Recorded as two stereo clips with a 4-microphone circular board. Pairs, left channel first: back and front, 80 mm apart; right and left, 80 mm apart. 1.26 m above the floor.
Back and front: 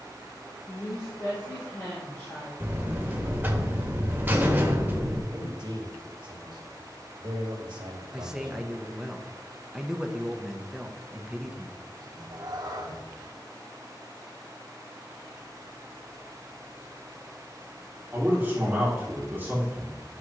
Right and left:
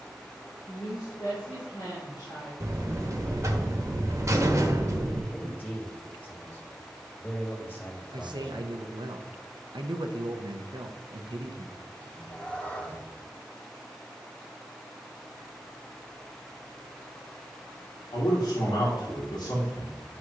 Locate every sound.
0.7 s a woman speaking: 125° right, 3.5 m
2.6 s a buzzer: 60° left, 1.3 m
5.3 s a man speaking: 20° right, 2 m
8.1 s a man speaking: 80° left, 1.0 m
12.0 s a cat meowing: 20° right, 1.4 m
18.1 s a man speaking: 75° right, 2 m